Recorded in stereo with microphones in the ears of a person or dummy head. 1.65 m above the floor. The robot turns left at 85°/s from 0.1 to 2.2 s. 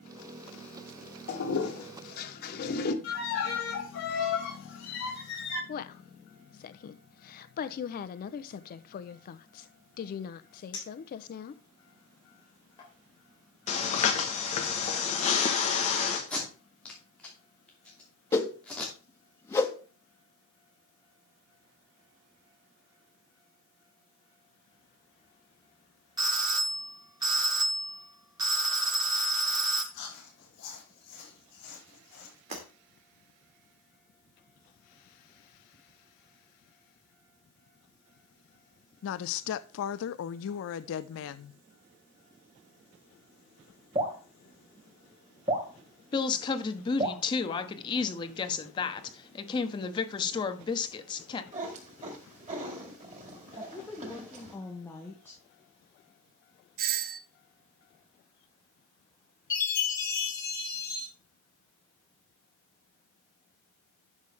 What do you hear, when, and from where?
1.3 s a toilet flushing: 45° left (ahead or behind), 1.6 m; by 2.9 s 55° left (ahead or behind), 1.6 m
3.0 s a violin: 55° left (ahead or behind), 6 m
5.7 s a woman speaking: 55° left (ahead or behind), 1.0 m
10.7 s a clink: 25° left (ahead or behind), 3.5 m
13.7 s breathing: 35° left (ahead or behind), 1.7 m
16.3 s tape being pulled: 5° left (ahead or behind), 2.5 m
18.3 s a whoosh: 15° left (ahead or behind), 1.5 m
26.2 s a doorbell: 20° right (ahead or behind), 2.5 m
29.9 s chewing: 60° left (ahead or behind), 6.5 m
32.5 s breaking glass: 35° right (ahead or behind), 2.5 m
39.0 s a woman speaking: 60° left (ahead or behind), 0.6 m
44.0 s dripping: 30° right (ahead or behind), 3.5 m
46.1 s a woman speaking: 30° left (ahead or behind), 1.3 m
51.5 s a cat meowing: 40° right (ahead or behind), 4 m
53.6 s a woman speaking: 10° left (ahead or behind), 1.3 m
56.8 s a doorbell: 45° right (ahead or behind), 0.6 m
59.5 s a chime: 15° left (ahead or behind), 7 m